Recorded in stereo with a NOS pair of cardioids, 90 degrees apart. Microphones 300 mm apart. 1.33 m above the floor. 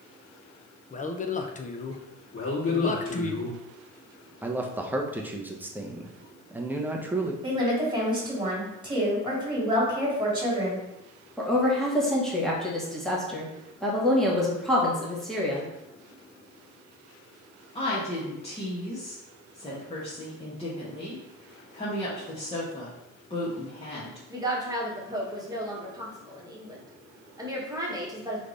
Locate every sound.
0.9 s a man speaking: 25° left, 0.7 m
2.3 s a man speaking: 45° left, 2 m
4.4 s a man speaking: 5° right, 0.7 m
7.4 s a woman speaking: 15° right, 2.5 m
11.4 s a woman speaking: straight ahead, 1.6 m
17.8 s a woman speaking: 20° left, 1.3 m
24.3 s a woman speaking: 10° right, 1.6 m